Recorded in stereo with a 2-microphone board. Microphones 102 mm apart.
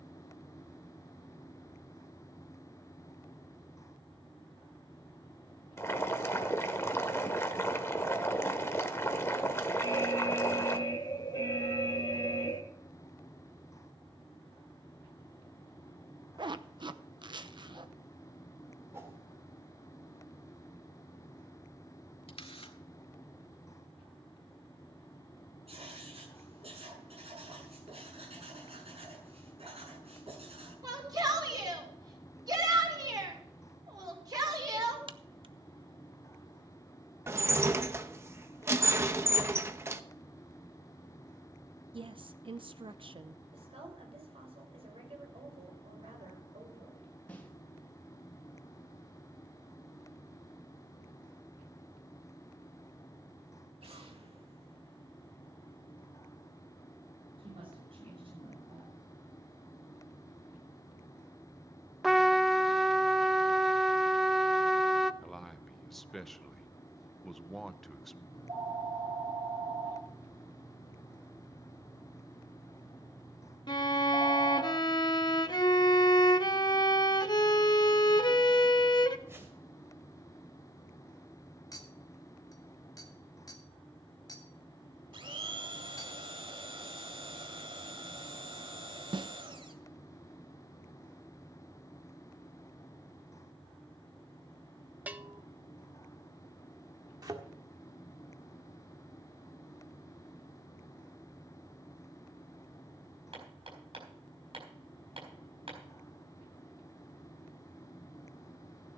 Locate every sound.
5.8 s boiling: 25° left (ahead or behind), 1.2 m
9.8 s an alarm: 45° left (ahead or behind), 1.7 m
16.4 s a zipper: 50° right (ahead or behind), 0.7 m
18.9 s a whoosh: 25° right (ahead or behind), 2.5 m
22.3 s a camera shutter: 70° left (ahead or behind), 1.9 m
25.7 s writing: 75° right (ahead or behind), 7.5 m
30.8 s a shout: 40° right (ahead or behind), 5.5 m
35.1 s a crack: 55° right (ahead or behind), 0.7 m
37.3 s dishes clattering: 25° right (ahead or behind), 0.9 m
41.9 s a woman speaking: 60° right (ahead or behind), 0.5 m
43.5 s a woman speaking: 75° right (ahead or behind), 5.5 m
47.3 s a snare drum: 15° left (ahead or behind), 2.5 m
53.8 s an explosion: 75° right (ahead or behind), 2.5 m
57.4 s a woman speaking: 65° right (ahead or behind), 6 m
62.0 s a trumpet: centre (ahead or behind), 0.6 m
65.2 s a man speaking: centre (ahead or behind), 0.6 m
68.3 s a phone ringing: 50° right (ahead or behind), 4 m
73.7 s a violin: 45° left (ahead or behind), 0.8 m
79.3 s a whoosh: 25° right (ahead or behind), 2.5 m
81.7 s a clink: 35° left (ahead or behind), 2.5 m
85.1 s a blender: 60° right (ahead or behind), 1.9 m
89.1 s a snare drum: 50° right (ahead or behind), 0.5 m
95.1 s a bell: 15° right (ahead or behind), 0.6 m
97.2 s a thud: 40° right (ahead or behind), 1.6 m
103.3 s hammering: 65° right (ahead or behind), 4 m